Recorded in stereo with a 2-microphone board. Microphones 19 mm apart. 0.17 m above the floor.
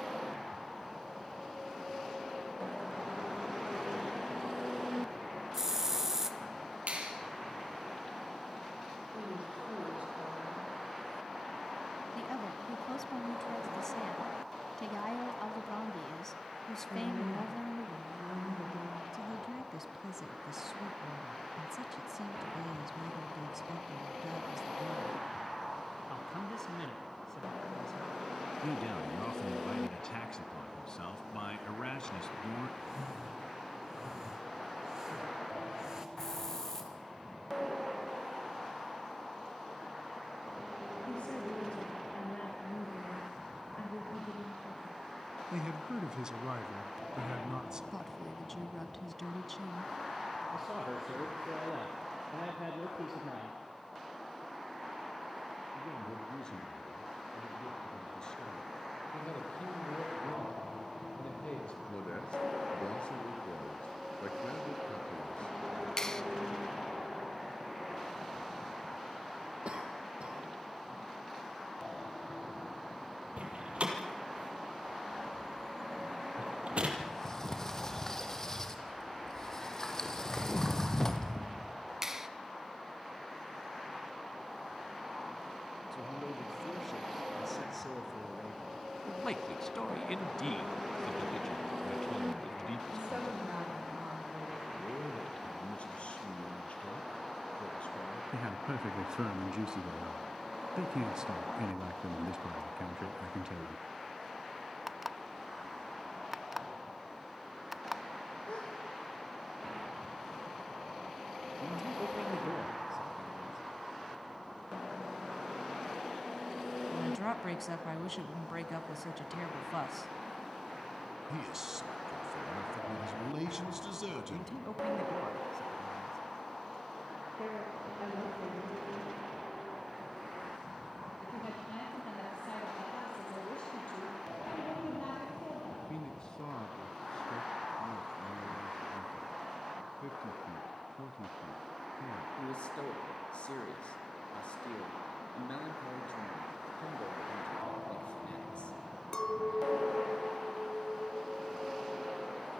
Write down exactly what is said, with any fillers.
whose fame and love are in the world. So he drank this pleasant, this sweet water, and such it seemed to be as might have been expected of God was the Lord. I'll come this minute, said the Prince. No doubt he often invited attacks upon himself by Erasmus born. They had heard of his arrival, but had not. Thoughtfully, the Jew rubbed his dirty chin. I saw her, sir, before I left, and I've had no peace of mind. Again, what reason? I didn't get to the story. I got a few more wrong, and it pays. Modest, bronze and equals, like candid companies. Likely story indeed, said the Bishop, in a tone of the deepest thought. They had perfectly firm and juicy they are. They can't stop any like them in this part of the country, I can tell you. Opening the door, when a drop breaks up, I wish it wouldn't break up with such a terrible fuss. He is so confident that when his relations deserted. Opening the door. There, I love you. If you had planted on that side of the house as I wished you to, I wouldn't have killed them. Phoenix saw it with stretched out on the last fifty feet, twenty feet, ten. He was stoic, serious, austere, a melancholy dreamer, humble into all of finance.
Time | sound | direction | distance
5.5 | a hiss | 20° right (ahead or behind) | 1.5 m
6.9 | a clap | 75° right (ahead or behind) | 4.5 m
9.1 | a woman speaking | 70° right (ahead or behind) | 9 m
12.2 | a woman speaking | 15° left (ahead or behind) | 1.2 m
16.9 | a woman speaking | 65° right (ahead or behind) | 3.5 m
19.1 | a woman speaking | 15° right (ahead or behind) | 1.1 m
26.1 | a man speaking | 20° left (ahead or behind) | 1.5 m
28.6 | a man speaking | 30° left (ahead or behind) | 1.4 m
32.8 | a whoosh | 30° right (ahead or behind) | 4 m
36.2 | a hiss | 20° left (ahead or behind) | 4 m
41.1 | a woman speaking | 70° left (ahead or behind) | 3.5 m
45.5 | a man speaking | 35° right (ahead or behind) | 1.3 m
47.9 | a woman speaking | 5° left (ahead or behind) | 1.2 m
50.5 | a man speaking | 5° right (ahead or behind) | 3 m
55.8 | a man speaking | 35° left (ahead or behind) | 3 m
59.1 | a man speaking | 65° left (ahead or behind) | 6 m
61.9 | a man speaking | 60° left (ahead or behind) | 3 m
66.0 | a clap | 25° left (ahead or behind) | 0.9 m
69.7 | a cough | 65° right (ahead or behind) | 5 m
73.4 | a door slam | 65° right (ahead or behind) | 4 m
77.0 | a sliding door | 25° left (ahead or behind) | 2.5 m
82.0 | a clap | 20° right (ahead or behind) | 1.3 m
85.9 | a man speaking | 5° left (ahead or behind) | 3 m
89.1 | a man speaking | 20° left (ahead or behind) | 1.1 m
92.9 | a woman speaking | 55° right (ahead or behind) | 9.5 m
94.7 | a man speaking | 70° left (ahead or behind) | 4 m
98.3 | a man speaking | 35° right (ahead or behind) | 1.4 m
104.9 | an alarm clock | 10° right (ahead or behind) | 0.6 m
108.5 | a gasp | 75° left (ahead or behind) | 7 m
111.6 | a man speaking | 20° right (ahead or behind) | 3.5 m
116.9 | a woman speaking | centre (ahead or behind) | 1.4 m
121.3 | a man speaking | 20° right (ahead or behind) | 1.3 m
124.3 | a man speaking | 20° left (ahead or behind) | 1.3 m
127.4 | a woman speaking | 20° right (ahead or behind) | 4 m
131.2 | a woman speaking | 65° left (ahead or behind) | 5.5 m
135.7 | a man speaking | 40° left (ahead or behind) | 1.4 m
142.4 | a man speaking | 60° left (ahead or behind) | 2.5 m
149.1 | a clink | 30° left (ahead or behind) | 1.0 m